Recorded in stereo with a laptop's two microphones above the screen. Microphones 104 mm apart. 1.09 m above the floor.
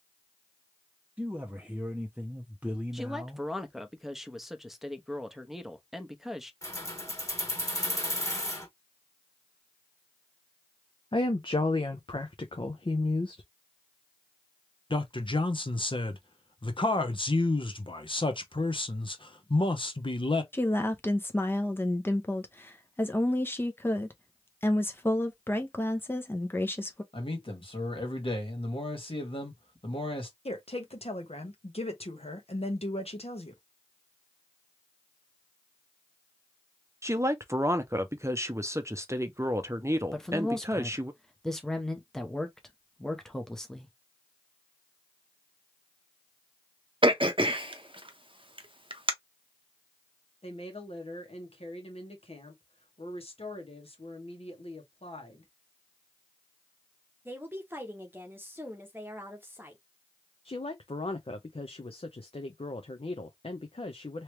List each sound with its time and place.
1.2 s a man speaking: 15° right (ahead or behind), 0.7 m
2.9 s a woman speaking: 5° right (ahead or behind), 0.8 m
6.6 s keys jangling: 30° left (ahead or behind), 1.5 m
11.1 s a woman speaking: 55° left (ahead or behind), 0.5 m
14.9 s a man speaking: 55° left (ahead or behind), 0.7 m
20.5 s a woman speaking: 20° left (ahead or behind), 0.6 m
27.1 s a man speaking: 60° left (ahead or behind), 1.8 m
30.4 s a woman speaking: 75° left (ahead or behind), 1.1 m
37.0 s a woman speaking: 30° right (ahead or behind), 0.5 m
40.1 s a man speaking: 5° left (ahead or behind), 0.7 m
47.0 s throat clearing: 55° right (ahead or behind), 0.5 m
50.4 s a woman speaking: 70° left (ahead or behind), 1.4 m
57.2 s a woman speaking: 20° right (ahead or behind), 0.9 m
60.5 s a woman speaking: 65° left (ahead or behind), 0.6 m